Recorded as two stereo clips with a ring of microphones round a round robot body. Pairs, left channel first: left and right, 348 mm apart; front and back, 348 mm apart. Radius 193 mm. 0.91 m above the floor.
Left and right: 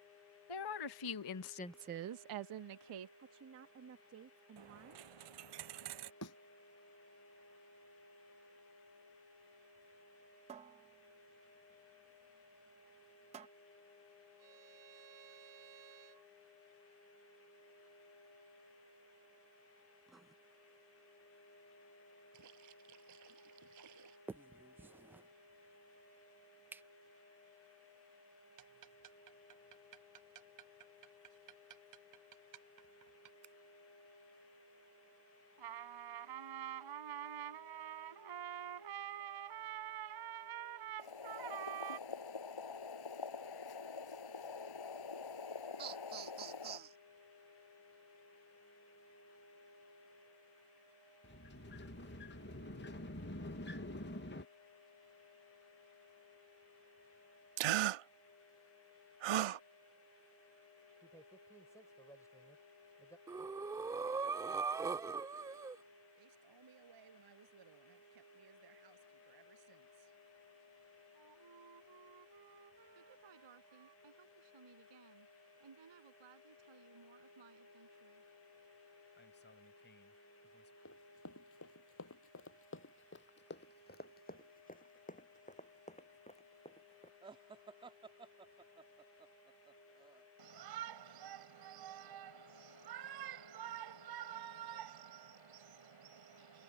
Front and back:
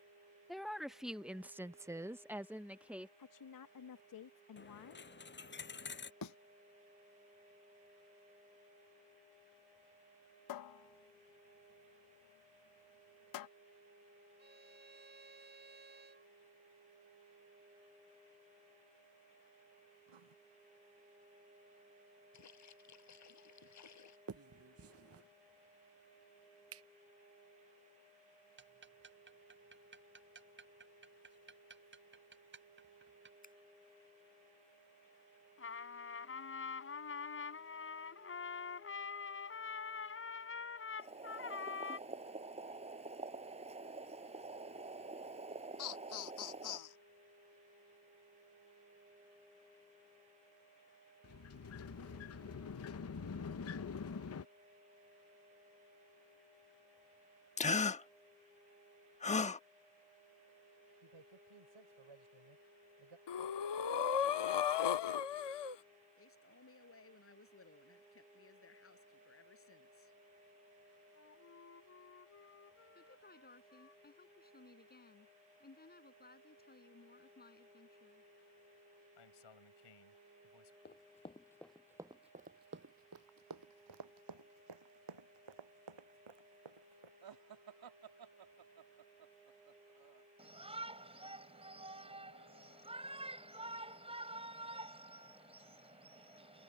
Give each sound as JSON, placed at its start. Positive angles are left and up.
{"t": 0.5, "sound": "a woman speaking", "azimuth_deg": 90}
{"t": 3.2, "sound": "a woman speaking", "azimuth_deg": -35}
{"t": 4.6, "sound": "a dropped coin", "azimuth_deg": -60}
{"t": 6.2, "sound": "a thud", "azimuth_deg": 40}
{"t": 10.5, "sound": "a cupboard door", "azimuth_deg": -20}
{"t": 14.4, "sound": "a violin", "azimuth_deg": -120}
{"t": 20.1, "sound": "writing", "azimuth_deg": 180}
{"t": 22.3, "sound": "a splash", "azimuth_deg": -40}
{"t": 24.3, "sound": "a finger snap", "azimuth_deg": -170}
{"t": 28.6, "sound": "ticking", "azimuth_deg": -125}
{"t": 33.4, "sound": "scissors", "azimuth_deg": -65}
{"t": 35.6, "sound": "a trumpet", "azimuth_deg": -55}
{"t": 41.0, "sound": "boiling", "azimuth_deg": 105}
{"t": 45.8, "sound": "laughter", "azimuth_deg": -25}
{"t": 51.2, "sound": "a sliding door", "azimuth_deg": 35}
{"t": 57.6, "sound": "a gasp", "azimuth_deg": -70}
{"t": 61.0, "sound": "a man speaking", "azimuth_deg": 170}
{"t": 63.3, "sound": "breathing", "azimuth_deg": -10}
{"t": 66.2, "sound": "a man speaking", "azimuth_deg": -50}
{"t": 71.1, "sound": "a flute", "azimuth_deg": -55}
{"t": 73.0, "sound": "a woman speaking", "azimuth_deg": -65}
{"t": 79.2, "sound": "a man speaking", "azimuth_deg": 25}
{"t": 80.8, "sound": "running footsteps", "azimuth_deg": 50}
{"t": 87.2, "sound": "laughter", "azimuth_deg": -165}
{"t": 90.4, "sound": "a shout", "azimuth_deg": -105}